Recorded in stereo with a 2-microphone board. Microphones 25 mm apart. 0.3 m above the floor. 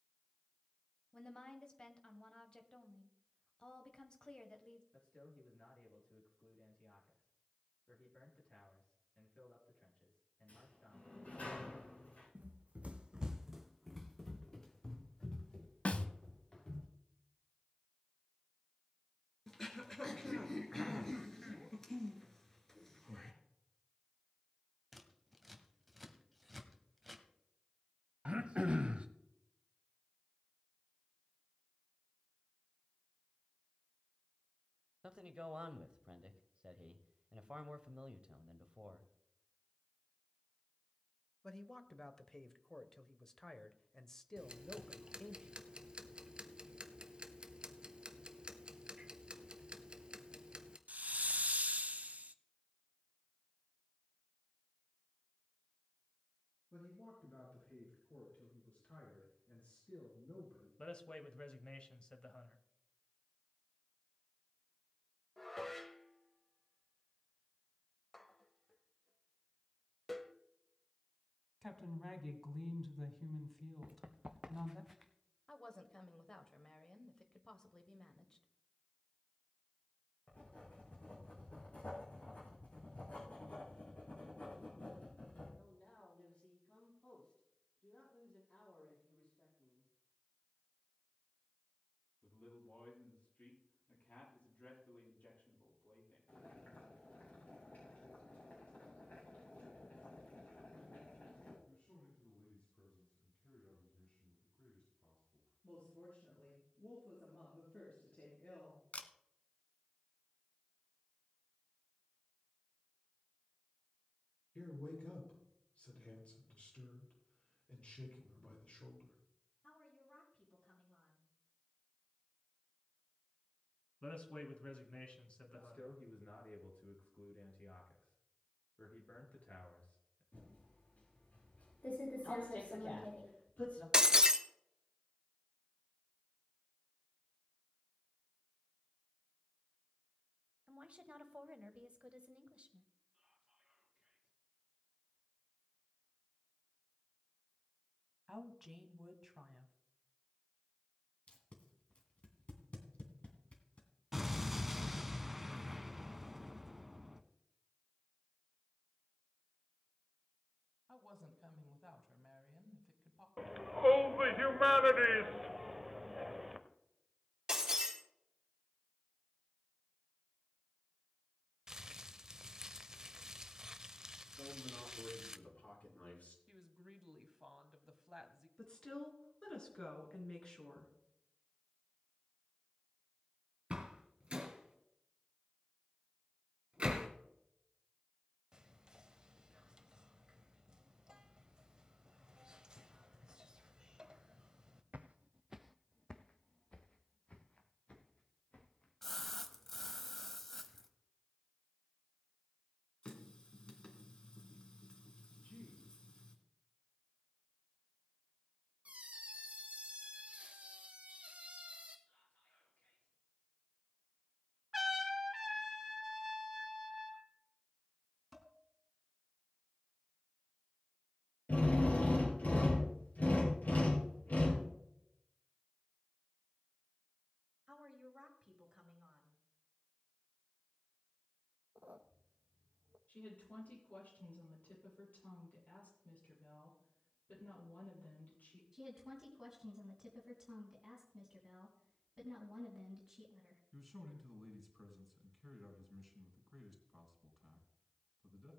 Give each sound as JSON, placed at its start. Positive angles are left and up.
{"t": 1.1, "sound": "a woman speaking", "side_deg": 35, "distance_m": 1.7}
{"t": 4.9, "sound": "a man speaking", "side_deg": 40, "distance_m": 5.0}
{"t": 10.5, "sound": "a sliding door", "side_deg": 70, "distance_m": 7.0}
{"t": 12.3, "sound": "running footsteps", "side_deg": -80, "distance_m": 1.3}
{"t": 15.8, "sound": "a snare drum", "side_deg": 55, "distance_m": 0.8}
{"t": 19.5, "sound": "throat clearing", "side_deg": 15, "distance_m": 2.0}
{"t": 24.9, "sound": "scissors", "side_deg": 0, "distance_m": 1.4}
{"t": 28.2, "sound": "throat clearing", "side_deg": -45, "distance_m": 0.9}
{"t": 35.0, "sound": "a man speaking", "side_deg": -40, "distance_m": 1.1}
{"t": 41.4, "sound": "a man speaking", "side_deg": 20, "distance_m": 0.8}
{"t": 44.4, "sound": "ticking", "side_deg": -40, "distance_m": 0.9}
{"t": 50.9, "sound": "a hiss", "side_deg": -70, "distance_m": 0.5}
{"t": 56.7, "sound": "a man speaking", "side_deg": 75, "distance_m": 4.0}
{"t": 60.8, "sound": "a man speaking", "side_deg": 40, "distance_m": 1.1}
{"t": 65.4, "sound": "dishes clattering", "side_deg": 10, "distance_m": 0.9}
{"t": 71.6, "sound": "a woman speaking", "side_deg": 10, "distance_m": 2.0}
{"t": 73.8, "sound": "running footsteps", "side_deg": -70, "distance_m": 1.6}
{"t": 75.5, "sound": "a woman speaking", "side_deg": 25, "distance_m": 1.4}
{"t": 80.3, "sound": "writing", "side_deg": 80, "distance_m": 5.5}
{"t": 85.6, "sound": "a man speaking", "side_deg": 45, "distance_m": 7.0}
{"t": 92.2, "sound": "a man speaking", "side_deg": 70, "distance_m": 7.0}
{"t": 96.3, "sound": "boiling", "side_deg": 90, "distance_m": 6.0}
{"t": 101.7, "sound": "a man speaking", "side_deg": 50, "distance_m": 7.0}
{"t": 105.6, "sound": "a woman speaking", "side_deg": 75, "distance_m": 5.5}
{"t": 108.9, "sound": "a camera shutter", "side_deg": 60, "distance_m": 1.0}
{"t": 114.5, "sound": "a man speaking", "side_deg": 50, "distance_m": 7.0}
{"t": 119.6, "sound": "a woman speaking", "side_deg": 40, "distance_m": 6.5}
{"t": 124.0, "sound": "a man speaking", "side_deg": 50, "distance_m": 3.0}
{"t": 125.5, "sound": "a man speaking", "side_deg": 75, "distance_m": 4.0}
{"t": 130.3, "sound": "typing on a keyboard", "side_deg": 75, "distance_m": 6.0}
{"t": 132.2, "sound": "a man speaking", "side_deg": 70, "distance_m": 7.5}
{"t": 133.9, "sound": "breaking glass", "side_deg": -30, "distance_m": 0.9}
{"t": 140.7, "sound": "a woman speaking", "side_deg": -45, "distance_m": 1.4}
{"t": 143.1, "sound": "whispering", "side_deg": -15, "distance_m": 2.5}
{"t": 148.3, "sound": "a woman speaking", "side_deg": -10, "distance_m": 1.6}
{"t": 151.3, "sound": "tape being pulled", "side_deg": 50, "distance_m": 2.0}
{"t": 154.1, "sound": "an explosion", "side_deg": -5, "distance_m": 0.9}
{"t": 160.9, "sound": "a woman speaking", "side_deg": 0, "distance_m": 2.0}
{"t": 163.4, "sound": "a shout", "side_deg": -5, "distance_m": 0.9}
{"t": 167.5, "sound": "breaking glass", "side_deg": -25, "distance_m": 4.0}
{"t": 171.7, "sound": "crumpling", "side_deg": -20, "distance_m": 0.7}
{"t": 174.4, "sound": "a man speaking", "side_deg": 70, "distance_m": 5.0}
{"t": 176.5, "sound": "a woman speaking", "side_deg": -15, "distance_m": 1.4}
{"t": 178.6, "sound": "a woman speaking", "side_deg": 30, "distance_m": 3.5}
{"t": 183.7, "sound": "a door slam", "side_deg": -45, "distance_m": 3.0}
{"t": 188.5, "sound": "whispering", "side_deg": -30, "distance_m": 1.1}
{"t": 194.9, "sound": "footsteps", "side_deg": -75, "distance_m": 0.8}
{"t": 199.0, "sound": "a splash", "side_deg": 10, "distance_m": 1.2}
{"t": 203.0, "sound": "a running tap", "side_deg": 40, "distance_m": 2.0}
{"t": 205.3, "sound": "a man speaking", "side_deg": 55, "distance_m": 7.0}
{"t": 208.8, "sound": "a squeak", "side_deg": -55, "distance_m": 1.4}
{"t": 212.1, "sound": "whispering", "side_deg": 75, "distance_m": 5.5}
{"t": 214.7, "sound": "a trumpet", "side_deg": -5, "distance_m": 2.5}
{"t": 218.3, "sound": "dishes clattering", "side_deg": 0, "distance_m": 2.0}
{"t": 221.5, "sound": "a drill", "side_deg": 80, "distance_m": 3.5}
{"t": 227.7, "sound": "a woman speaking", "side_deg": -25, "distance_m": 4.5}
{"t": 231.8, "sound": "a squeak", "side_deg": -80, "distance_m": 1.3}
{"t": 233.1, "sound": "a woman speaking", "side_deg": 75, "distance_m": 8.0}
{"t": 238.7, "sound": "a woman speaking", "side_deg": -20, "distance_m": 3.0}
{"t": 243.7, "sound": "a man speaking", "side_deg": 0, "distance_m": 3.5}